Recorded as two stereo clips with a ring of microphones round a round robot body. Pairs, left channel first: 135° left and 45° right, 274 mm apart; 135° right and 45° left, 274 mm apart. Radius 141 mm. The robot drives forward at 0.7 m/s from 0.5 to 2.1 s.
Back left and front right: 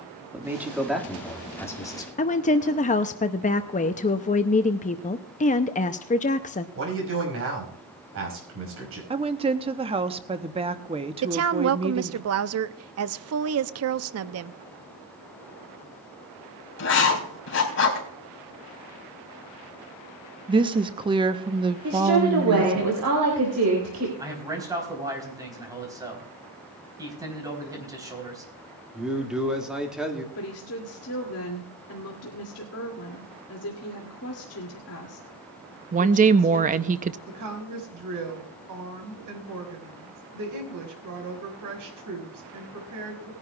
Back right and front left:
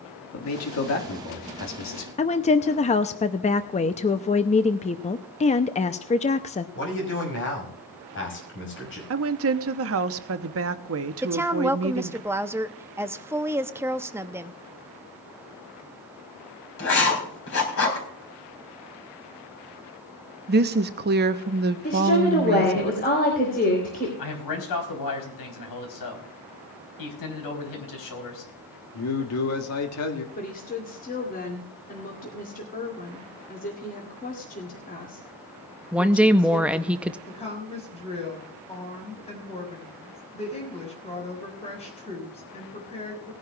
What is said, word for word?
What made you go back in the garden? Asked Missus I went into the house by the back way to avoid meeting people and asked for Jackson. What are you doing now? Asked Mister J. I went into the house by the back way to avoid meeting... The town welcomed Mister Blauser as fully as Carol snubbed him. This is clear from the he following He away, and it was all I could do to keep... I have wrenched off the wires and things and I hold it so. He extended it over the hypnotist's shoulders. You do as I tell you. But he stood still then and looked at Mister Irwin as if he had questions to ask. One day more and he could... The colonists drilled, armed, and organized. The English brought over fresh troops and prepared...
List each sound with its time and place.
0.3 s a man speaking: 125° right, 1.7 m; by 2.1 s 150° right, 2.5 m
2.2 s a woman speaking: 175° left, 0.6 m
6.8 s a man speaking: 85° right, 5.5 m
9.1 s a woman speaking: 20° left, 0.9 m
11.2 s a woman speaking: 35° right, 0.7 m
16.8 s writing: 175° right, 3.5 m
20.5 s a woman speaking: 20° left, 0.8 m
21.8 s a woman speaking: 75° right, 3.5 m
24.2 s a man speaking: 125° right, 4 m
28.9 s a man speaking: 130° right, 1.9 m
30.4 s a woman speaking: 165° left, 2.5 m
35.9 s a woman speaking: 35° right, 0.6 m
37.3 s a woman speaking: 65° right, 5.5 m